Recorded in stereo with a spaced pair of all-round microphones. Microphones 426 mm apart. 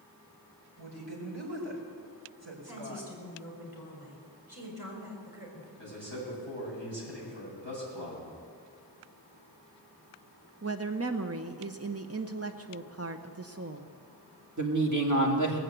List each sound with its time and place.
0.8 s a woman speaking: 80° right, 4.5 m
2.7 s a woman speaking: 35° right (ahead or behind), 4.5 m
5.8 s a man speaking: 80° right, 7.5 m
10.6 s a woman speaking: 35° right (ahead or behind), 0.6 m
14.6 s a woman speaking: 45° right (ahead or behind), 2 m